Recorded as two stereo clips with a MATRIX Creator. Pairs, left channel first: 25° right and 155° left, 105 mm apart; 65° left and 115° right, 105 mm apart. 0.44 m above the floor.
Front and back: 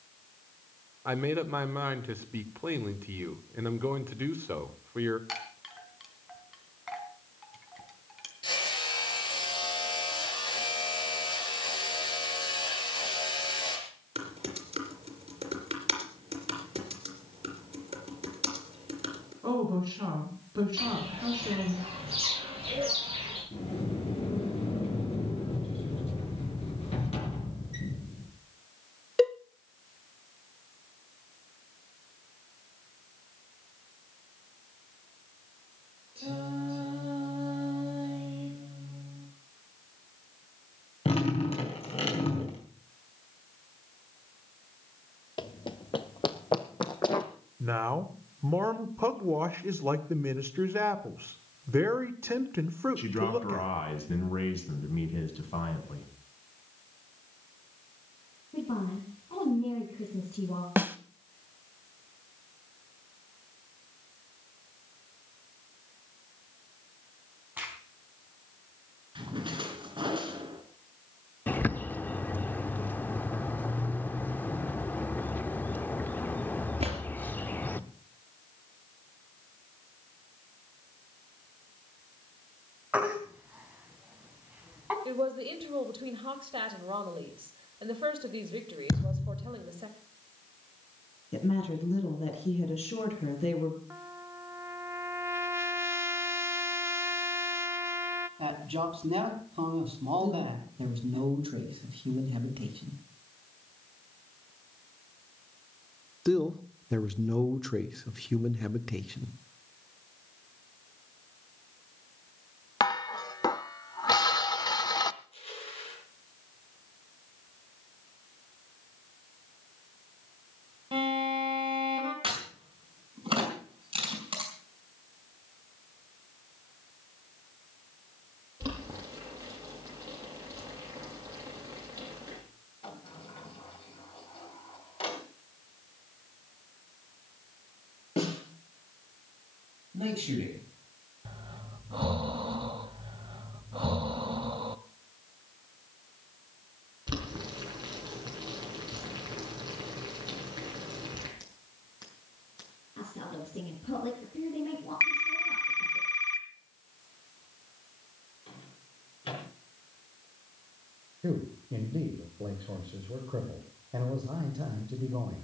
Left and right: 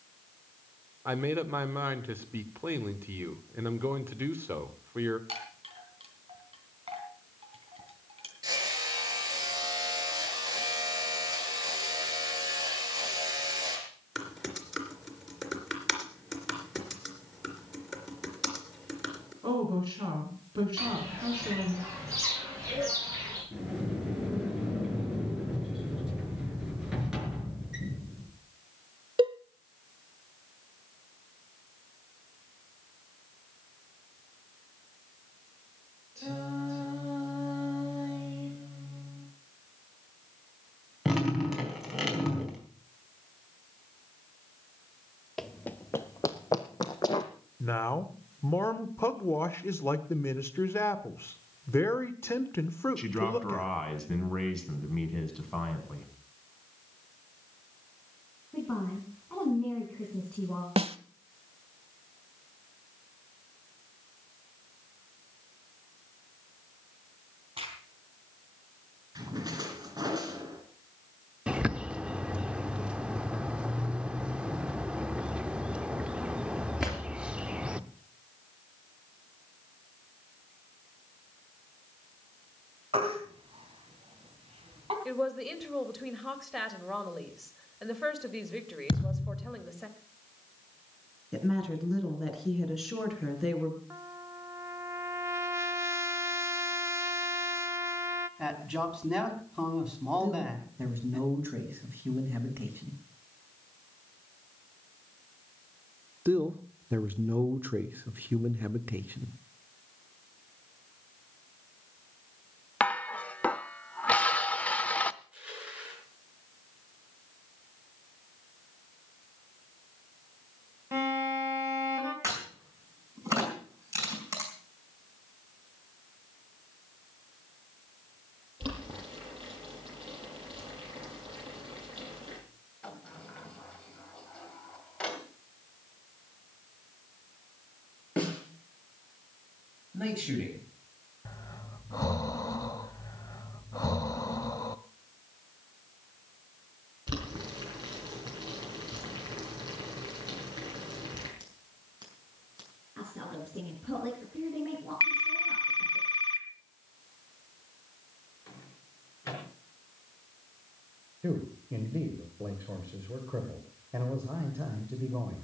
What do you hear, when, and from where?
1.1 s a man speaking: 155° right, 1.1 m
5.3 s a chime: 115° right, 3 m
8.4 s hammering: 60° right, 3 m
14.2 s typing on a keyboard: 155° left, 3 m
19.4 s a woman speaking: 155° right, 5.5 m
20.8 s footsteps: straight behind, 8.5 m; by 23.4 s 165° right, 9 m
23.5 s a sliding door: 30° right, 5 m
29.2 s a cowbell: 105° right, 0.8 m
36.1 s singing: 170° right, 8 m
41.0 s dripping: 25° right, 4 m
45.4 s running footsteps: 20° right, 0.5 m; by 47.3 s 20° left, 1.6 m
47.6 s a man speaking: 110° left, 1.0 m
53.0 s a man speaking: 20° right, 3.5 m
58.5 s a woman speaking: 10° right, 4 m
60.8 s a snare drum: 130° right, 0.7 m
67.6 s a crack: 130° right, 4 m
69.2 s a splash: 165° right, 2.5 m
71.5 s a bird: 55° right, 0.7 m
76.8 s a drawer: 160° left, 3 m
82.9 s a baby crying: 125° right, 3 m
85.0 s a woman speaking: 160° left, 2.5 m
88.9 s a thud: 30° left, 2.5 m
91.3 s a woman speaking: 25° right, 5 m
93.9 s a trumpet: 155° right, 0.7 m
98.4 s a man speaking: 165° left, 3.5 m
100.2 s a man speaking: straight behind, 3.5 m
106.2 s a man speaking: 105° right, 0.7 m
112.8 s dishes clattering: straight ahead, 0.5 m
115.2 s crushing: 35° right, 5 m
120.9 s a violin: 175° right, 3.5 m
122.2 s a crack: 170° right, 5 m
128.6 s boiling: 145° right, 7.5 m
132.8 s a sliding door: 10° right, 3 m
138.2 s a snare drum: 10° right, 6 m
139.9 s a man speaking: 175° left, 8 m
141.2 s breathing: 125° left, 0.6 m
147.1 s boiling: 155° right, 4.5 m
151.4 s scissors: 70° right, 5 m
153.0 s a woman speaking: 40° right, 5 m
155.0 s a phone ringing: 30° left, 1.6 m
158.5 s a microwave: 5° left, 5 m
161.2 s a man speaking: 175° right, 2.5 m